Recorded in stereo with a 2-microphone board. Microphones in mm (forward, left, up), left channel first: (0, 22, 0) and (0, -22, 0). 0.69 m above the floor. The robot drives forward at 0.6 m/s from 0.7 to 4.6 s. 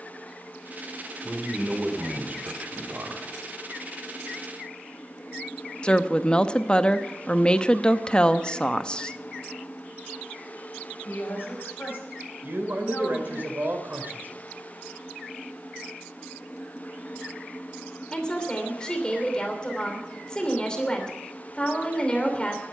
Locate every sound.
1.2 s a man speaking: 30° right (ahead or behind), 2.5 m; by 3.3 s 50° right (ahead or behind), 1.6 m
5.8 s a woman speaking: 25° left (ahead or behind), 0.6 m
11.1 s a woman speaking: 55° left (ahead or behind), 4.5 m
12.4 s a man speaking: 50° right (ahead or behind), 2 m
18.1 s a woman speaking: 20° left (ahead or behind), 3 m